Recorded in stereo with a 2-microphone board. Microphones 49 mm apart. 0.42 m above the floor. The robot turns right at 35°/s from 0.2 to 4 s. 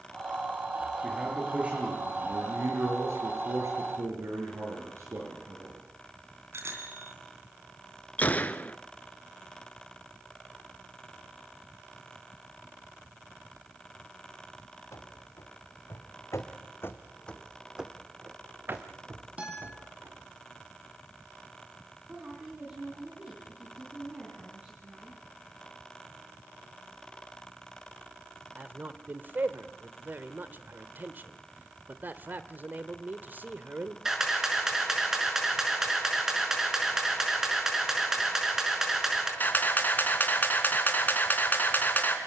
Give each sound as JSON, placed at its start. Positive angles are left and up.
{"t": 1.0, "sound": "a man speaking", "azimuth_deg": -175, "distance_m": 7.0}
{"t": 6.5, "sound": "a bicycle bell", "side_deg": -60, "distance_m": 3.0}
{"t": 8.2, "sound": "a gunshot", "side_deg": 30, "distance_m": 1.0}
{"t": 14.9, "sound": "running footsteps", "side_deg": 85, "distance_m": 4.0}
{"t": 19.4, "sound": "a guitar", "side_deg": -25, "distance_m": 7.0}
{"t": 22.1, "sound": "a woman speaking", "side_deg": -20, "distance_m": 4.5}
{"t": 28.6, "sound": "a man speaking", "side_deg": -40, "distance_m": 1.2}
{"t": 34.0, "sound": "a camera shutter", "side_deg": -10, "distance_m": 4.5}
{"t": 39.4, "sound": "a camera shutter", "side_deg": 40, "distance_m": 3.5}